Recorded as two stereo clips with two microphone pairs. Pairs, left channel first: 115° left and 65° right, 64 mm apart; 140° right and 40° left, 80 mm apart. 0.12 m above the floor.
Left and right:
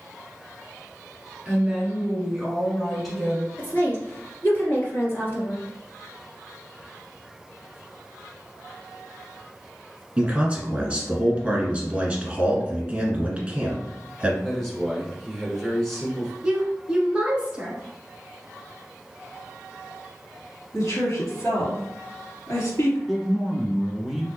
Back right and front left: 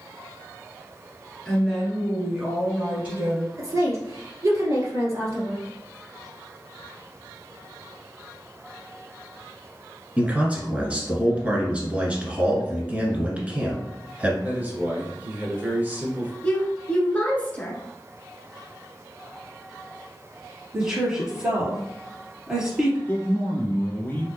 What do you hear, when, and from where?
1.4 s a woman speaking: 90° right, 1.4 m; by 3.5 s 40° left, 1.5 m
3.6 s a woman speaking: 75° left, 1.8 m
10.2 s a man speaking: 10° right, 1.1 m
14.4 s a man speaking: 45° left, 1.3 m
16.4 s a woman speaking: 115° right, 1.3 m
20.7 s a woman speaking: 120° left, 2.0 m
23.1 s a man speaking: 155° right, 1.2 m